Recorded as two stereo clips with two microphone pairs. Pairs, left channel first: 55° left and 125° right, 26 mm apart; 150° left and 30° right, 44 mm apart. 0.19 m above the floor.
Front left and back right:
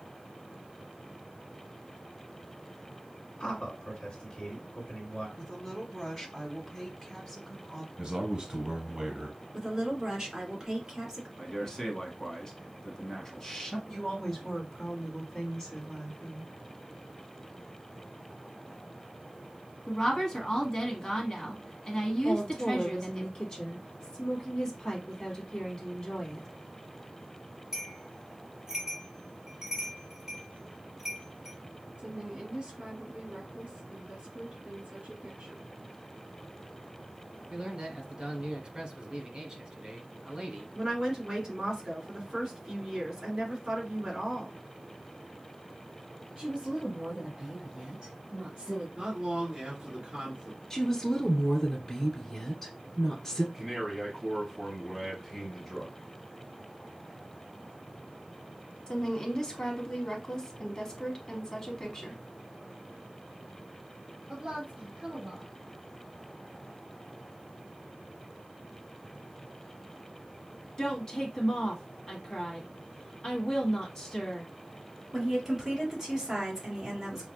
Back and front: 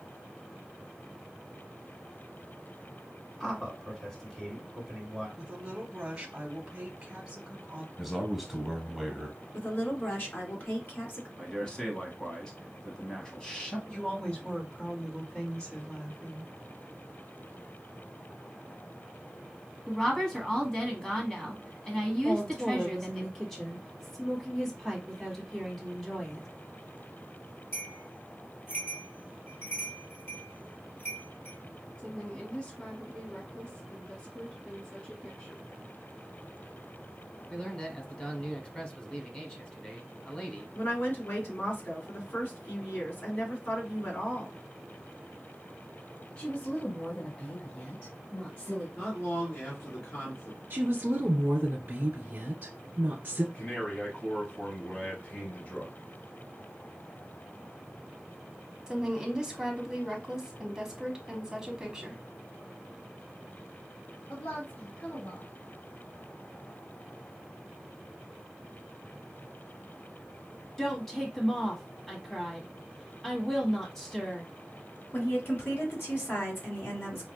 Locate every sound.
3.4 s a man speaking: 75° left, 2.0 m
5.4 s a woman speaking: 20° left, 1.1 m
8.0 s a man speaking: 120° right, 1.1 m
9.5 s a woman speaking: 170° left, 2.5 m
11.4 s a man speaking: 95° left, 1.3 m
13.9 s a woman speaking: 105° left, 1.7 m
19.9 s a woman speaking: 85° left, 1.5 m
22.2 s a woman speaking: 75° left, 1.7 m
27.7 s a bell: 170° left, 2.5 m
32.0 s a woman speaking: 155° right, 2 m
37.5 s a man speaking: 165° right, 1.2 m
40.7 s a woman speaking: 170° left, 2.5 m
46.4 s a woman speaking: 170° right, 2 m
49.0 s a man speaking: 175° left, 2.5 m
50.7 s a woman speaking: 20° right, 1.3 m
53.5 s a man speaking: 145° left, 1.2 m
58.9 s a woman speaking: 35° left, 1.2 m
64.3 s a woman speaking: 175° right, 3 m
70.8 s a woman speaking: 75° left, 1.7 m
75.1 s a woman speaking: 165° left, 3 m